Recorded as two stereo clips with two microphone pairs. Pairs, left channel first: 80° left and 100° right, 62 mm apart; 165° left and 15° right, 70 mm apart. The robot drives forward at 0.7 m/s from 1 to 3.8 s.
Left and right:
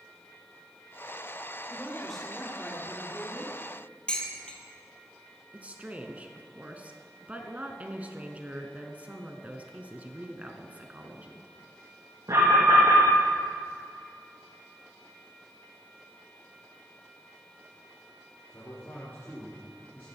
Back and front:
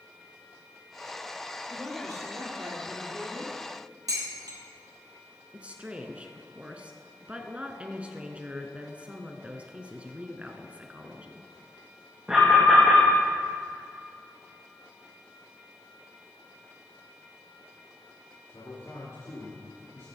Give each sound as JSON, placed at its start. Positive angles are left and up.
{"t": 1.7, "sound": "a man speaking", "azimuth_deg": -5, "distance_m": 4.5}
{"t": 4.1, "sound": "dishes clattering", "azimuth_deg": 5, "distance_m": 2.0}
{"t": 5.5, "sound": "a woman speaking", "azimuth_deg": -70, "distance_m": 1.1}
{"t": 12.3, "sound": "an alarm", "azimuth_deg": -95, "distance_m": 4.5}
{"t": 18.5, "sound": "a man speaking", "azimuth_deg": 130, "distance_m": 4.0}